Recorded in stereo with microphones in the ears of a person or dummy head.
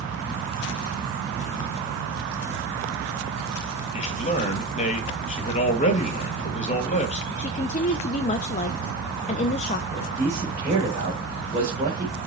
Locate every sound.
3.9 s a man speaking: 35° left (ahead or behind), 1.6 m
7.4 s a woman speaking: 35° left (ahead or behind), 0.6 m
9.9 s a man speaking: 25° right (ahead or behind), 3.5 m